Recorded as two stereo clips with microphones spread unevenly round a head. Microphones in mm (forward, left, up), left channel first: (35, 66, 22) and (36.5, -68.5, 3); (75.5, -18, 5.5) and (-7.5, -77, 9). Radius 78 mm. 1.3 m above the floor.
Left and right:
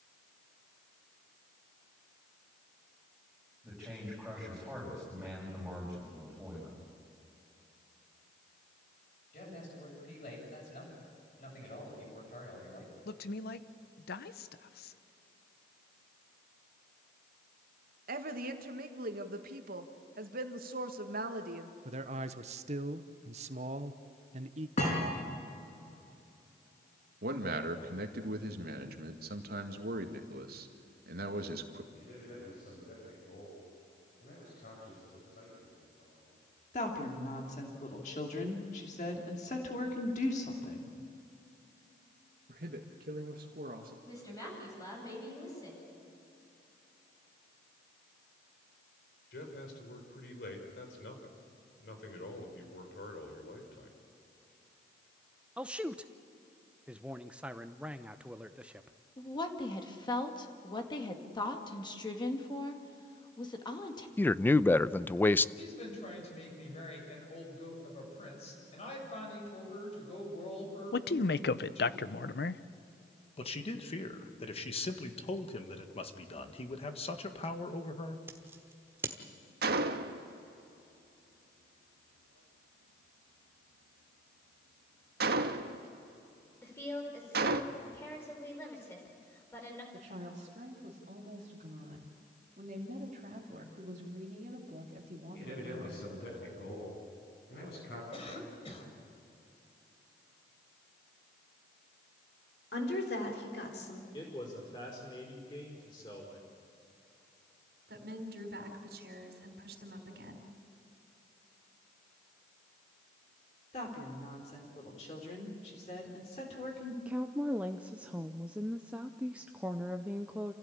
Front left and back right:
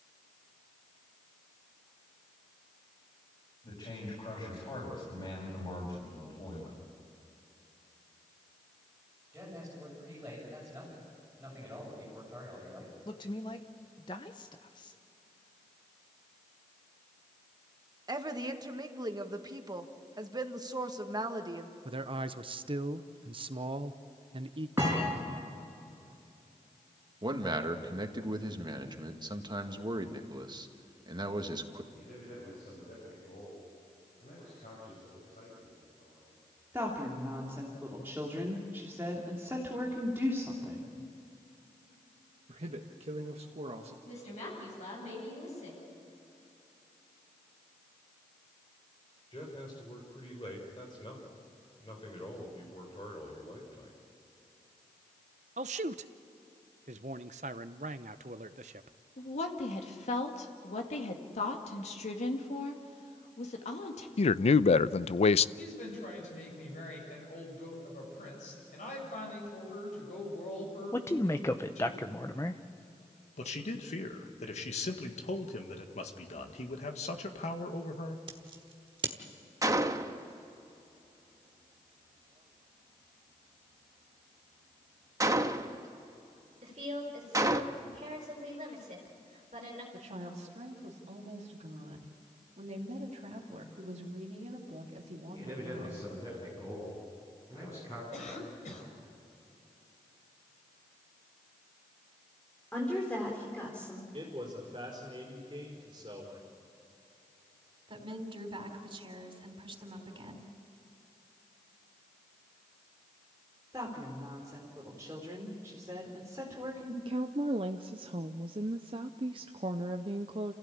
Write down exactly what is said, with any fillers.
The change crushes hearts to match the margin of employment. Look to me like dye stuffs. Ever the intermingling of the people has been the source of malady and For their eyes were still and small and equal. One matter connected with his management sometimes worried Nicholas, and that was his quick. He had met with some definite goal, and I was conscious of excitement in his eyes. Stop your nonsense, little children, she said, and set to work and do something. Prohibit killing of squirrels. Mister Matthews' lab may be innocent. Jeff has to work pretty late, but that's nothing. Nothing at all if you've worked hard all your lifetime. I'll shoot! His warning siren rang out to alert the ship. What they had felt, what they had thought and striven for, was it all intended? Peter knew better than to waste. She's been trying to make me marry an old goat of a prince, and I finally told her to go roll her... What do you make of it, Doctor Mortimer? But she did fear that if she simply told him that it must be done, he would have such a power over her. The field is still comparatively limited, but enough. The child's strength was almost gone when they met a traveler who was reading in a book as he walked. He had evidently some definite goal, and I was conscious. Under that, he got some. It was a fascinating game, Selwyn. But Min drew back the chairs and pushed them up again. Stop your nonsense, little children, she said, and set to work and Count Marlanx's home was in the southeast corner of the enclosure.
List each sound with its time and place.
3.6 s a man speaking: straight ahead, 6.5 m
9.3 s a man speaking: 135° left, 7.5 m
13.1 s a woman speaking: 95° left, 1.0 m
18.1 s a woman speaking: 95° right, 1.8 m
21.9 s a man speaking: 115° right, 1.0 m
24.8 s a thud: 140° left, 6 m
27.2 s a man speaking: 100° right, 1.9 m
31.9 s a man speaking: 70° left, 6.5 m
36.7 s a woman speaking: 140° left, 3 m
42.5 s a man speaking: 125° right, 1.5 m
44.0 s a woman speaking: 30° left, 9.5 m
49.3 s a man speaking: 100° left, 4 m
55.6 s a man speaking: 170° right, 0.7 m
59.2 s a woman speaking: 30° left, 2 m
64.2 s a man speaking: 15° left, 0.6 m
65.6 s a woman speaking: 50° left, 7.5 m
70.9 s a man speaking: 110° left, 0.7 m
73.4 s a man speaking: 45° left, 1.8 m
78.3 s scissors: 170° right, 1.2 m
79.6 s a gunshot: 90° right, 1.1 m
86.6 s a woman speaking: 165° left, 4 m
89.9 s a woman speaking: 135° right, 2.5 m
95.3 s a man speaking: 110° left, 9 m
98.1 s a cough: 45° left, 5.5 m
102.7 s a woman speaking: 120° left, 3.5 m
104.1 s a man speaking: 155° left, 5 m
107.9 s a woman speaking: 110° right, 4 m
113.7 s a woman speaking: 145° left, 4 m
117.0 s a woman speaking: 160° right, 0.6 m